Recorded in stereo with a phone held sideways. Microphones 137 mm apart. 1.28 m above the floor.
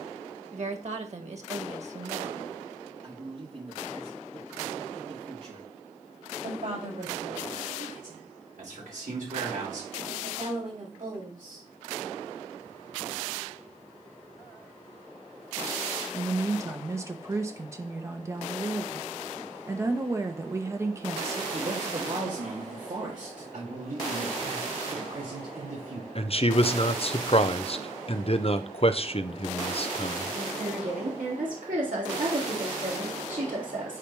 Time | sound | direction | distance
0.5 | a woman speaking | 55° right (ahead or behind) | 1.3 m
3.0 | a man speaking | 45° right (ahead or behind) | 3.5 m
6.4 | a woman speaking | 85° right | 7 m
8.6 | a man speaking | 80° right | 5.5 m
10.1 | a woman speaking | 75° right (ahead or behind) | 4 m
16.1 | a woman speaking | 20° right (ahead or behind) | 1.0 m
21.5 | a man speaking | 65° right (ahead or behind) | 2.5 m
23.5 | a man speaking | 85° right | 6.5 m
26.1 | a man speaking | 45° left (ahead or behind) | 0.6 m
30.4 | a woman speaking | 70° right (ahead or behind) | 3 m